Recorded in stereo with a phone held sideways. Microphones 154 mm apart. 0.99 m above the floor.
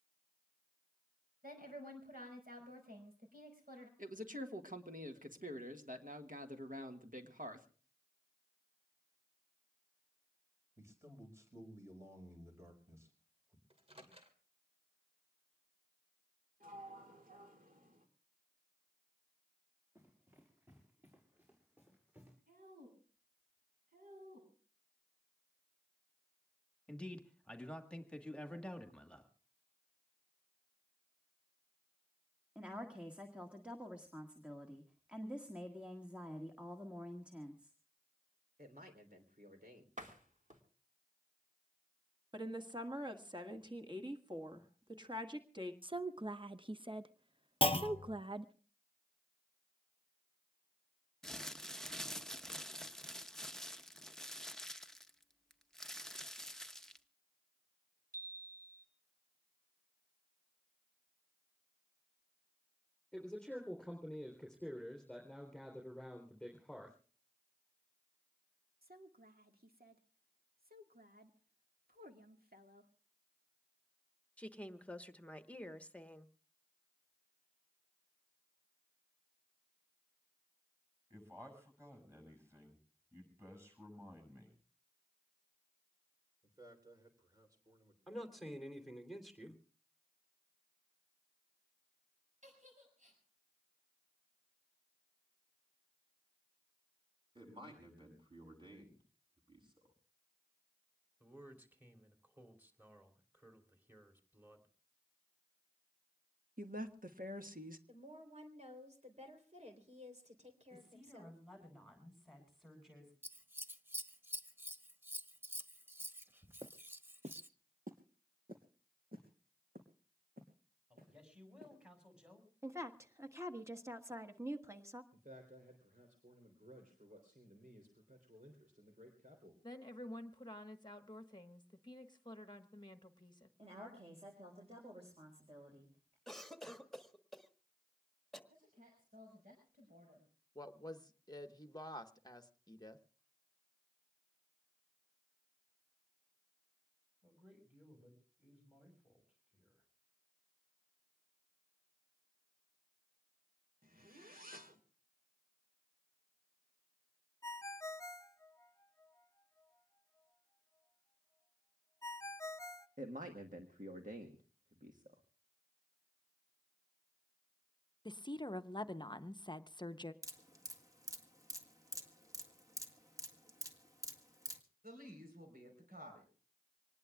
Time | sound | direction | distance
1.4 | a woman speaking | 75° right (ahead or behind) | 5.5 m
4.0 | a man speaking | 60° right (ahead or behind) | 1.5 m
10.8 | a man speaking | 20° right (ahead or behind) | 5 m
13.7 | a microwave | 40° right (ahead or behind) | 3 m
16.6 | a sliding door | 65° right (ahead or behind) | 2 m
19.9 | running footsteps | 15° right (ahead or behind) | 5.5 m
22.5 | a woman speaking | 75° right (ahead or behind) | 8 m
26.9 | a man speaking | 5° left (ahead or behind) | 1.7 m
32.5 | a woman speaking | 10° right (ahead or behind) | 1.8 m
38.6 | a man speaking | 75° right (ahead or behind) | 3 m
40.0 | a door slam | 55° right (ahead or behind) | 2 m
42.3 | a woman speaking | 30° right (ahead or behind) | 1.7 m
45.8 | a woman speaking | 35° right (ahead or behind) | 0.7 m
47.6 | a clunk | 40° left (ahead or behind) | 0.7 m
51.2 | crumpling | 5° left (ahead or behind) | 0.7 m
58.1 | a chime | 75° right (ahead or behind) | 2.5 m
63.1 | a man speaking | centre (ahead or behind) | 3.5 m
68.8 | a woman speaking | 85° right | 1.8 m
74.4 | a woman speaking | 10° left (ahead or behind) | 1.1 m
81.1 | a man speaking | 20° right (ahead or behind) | 7 m
86.4 | a man speaking | 25° right (ahead or behind) | 3.5 m
88.1 | a man speaking | centre (ahead or behind) | 3 m
92.4 | a giggle | 55° right (ahead or behind) | 6 m
97.3 | a man speaking | 35° right (ahead or behind) | 8.5 m
101.2 | a man speaking | 10° right (ahead or behind) | 3 m
106.6 | a woman speaking | 65° right (ahead or behind) | 1.4 m
107.9 | a woman speaking | 50° right (ahead or behind) | 3.5 m
110.7 | a woman speaking | centre (ahead or behind) | 9 m
113.2 | scissors | 15° right (ahead or behind) | 0.8 m
116.6 | footsteps | 20° right (ahead or behind) | 1.2 m
120.9 | a man speaking | 5° right (ahead or behind) | 6 m
122.6 | a woman speaking | 20° right (ahead or behind) | 1.3 m
125.1 | a man speaking | 65° right (ahead or behind) | 3.5 m
129.6 | a woman speaking | 30° left (ahead or behind) | 1.3 m
133.6 | a woman speaking | 40° right (ahead or behind) | 4.5 m
136.3 | a cough | centre (ahead or behind) | 1.6 m
138.5 | a woman speaking | 65° right (ahead or behind) | 5.5 m
140.6 | a woman speaking | 25° left (ahead or behind) | 1.1 m
147.2 | a man speaking | 10° right (ahead or behind) | 5.5 m
153.8 | a zipper | 70° right (ahead or behind) | 2.0 m
157.4 | a ringtone | 20° left (ahead or behind) | 0.5 m
163.0 | a man speaking | 60° right (ahead or behind) | 1.4 m
168.1 | a woman speaking | 30° left (ahead or behind) | 0.7 m
170.2 | dripping | 20° right (ahead or behind) | 1.7 m
174.8 | a woman speaking | 70° right (ahead or behind) | 4 m